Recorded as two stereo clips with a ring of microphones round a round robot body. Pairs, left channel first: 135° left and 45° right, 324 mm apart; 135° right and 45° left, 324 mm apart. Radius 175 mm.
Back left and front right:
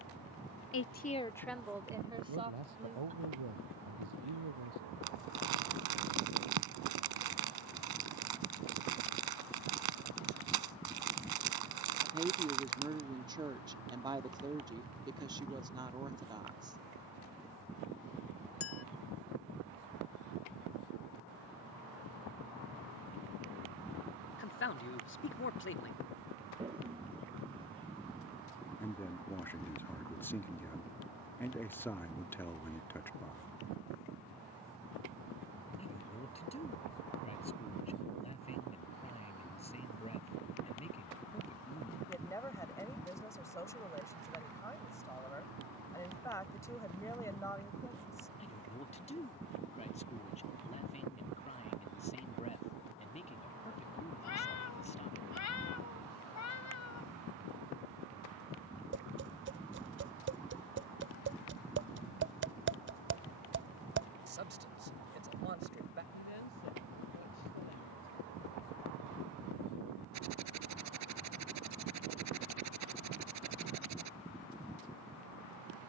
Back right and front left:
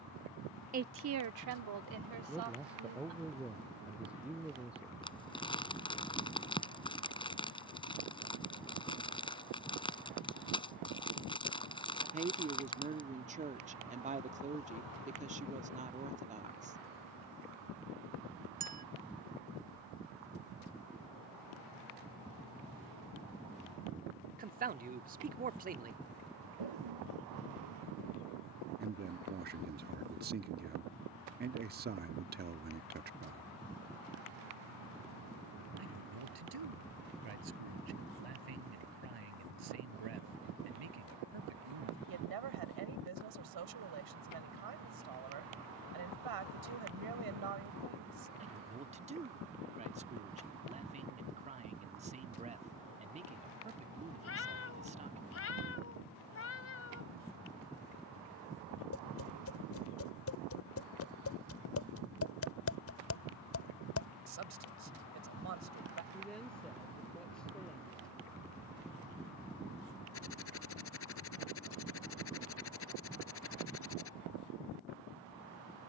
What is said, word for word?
A tear trembled in her soft blue Hypatia was murdered in church and by the clergy because she was not Orthodox. Confound you, speak more plainly. And then Washington's heart would sink again, and a sigh would tell when it touched bottom. I don't know what to do, cried Scrooge, laughing and crying in the same breath, and making perfect room. He had never had any business or social relations of any kind with Stolliver, and in fact the two had merely a nodding acquaintance. I don't know what to do, cried Scrooge, laughing and crying in the same breath, and making a perfect loon of himself with his stocking. In substance, it's a monster bat. He then said, "What's the limit?"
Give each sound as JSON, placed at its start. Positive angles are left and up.
{"t": 0.7, "sound": "a woman speaking", "azimuth_deg": 105}
{"t": 2.1, "sound": "a man speaking", "azimuth_deg": -40}
{"t": 5.0, "sound": "crumpling", "azimuth_deg": -60}
{"t": 12.0, "sound": "a woman speaking", "azimuth_deg": 15}
{"t": 18.6, "sound": "a clink", "azimuth_deg": 105}
{"t": 24.4, "sound": "a man speaking", "azimuth_deg": 100}
{"t": 26.6, "sound": "a toilet flushing", "azimuth_deg": 30}
{"t": 28.8, "sound": "a man speaking", "azimuth_deg": 60}
{"t": 35.8, "sound": "a man speaking", "azimuth_deg": 65}
{"t": 42.1, "sound": "a woman speaking", "azimuth_deg": 55}
{"t": 48.4, "sound": "a man speaking", "azimuth_deg": 90}
{"t": 54.2, "sound": "a cat meowing", "azimuth_deg": 175}
{"t": 58.9, "sound": "tapping", "azimuth_deg": -95}
{"t": 64.3, "sound": "a man speaking", "azimuth_deg": 10}
{"t": 66.1, "sound": "a woman speaking", "azimuth_deg": 140}
{"t": 70.1, "sound": "typing on a keyboard", "azimuth_deg": -85}